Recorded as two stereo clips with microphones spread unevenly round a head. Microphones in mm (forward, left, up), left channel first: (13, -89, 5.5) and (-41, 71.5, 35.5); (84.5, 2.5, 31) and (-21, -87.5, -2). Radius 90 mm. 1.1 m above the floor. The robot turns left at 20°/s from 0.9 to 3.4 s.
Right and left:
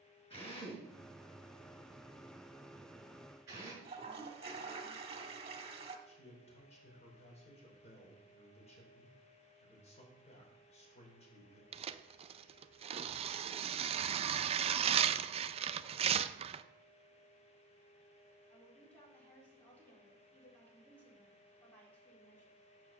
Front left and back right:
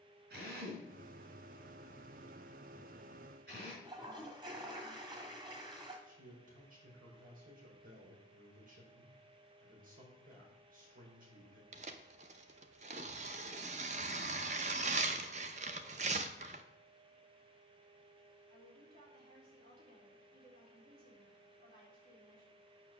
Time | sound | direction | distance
0.3 | a drill | 130° right | 5.5 m
3.8 | a toilet flushing | 150° left | 1.3 m
6.1 | a man speaking | 125° right | 4.5 m
11.7 | tearing paper | 165° left | 0.5 m
18.5 | a woman speaking | 150° right | 4 m